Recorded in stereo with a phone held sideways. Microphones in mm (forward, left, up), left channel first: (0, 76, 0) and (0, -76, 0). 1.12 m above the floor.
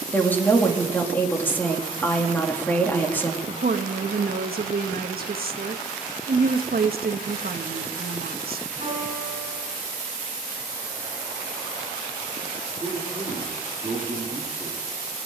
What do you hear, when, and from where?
0.1 s a woman speaking: 10° left (ahead or behind), 2.5 m
3.5 s a woman speaking: 80° right, 1.2 m
8.8 s a piano: 45° right (ahead or behind), 7.5 m
12.8 s a man speaking: 30° right (ahead or behind), 3 m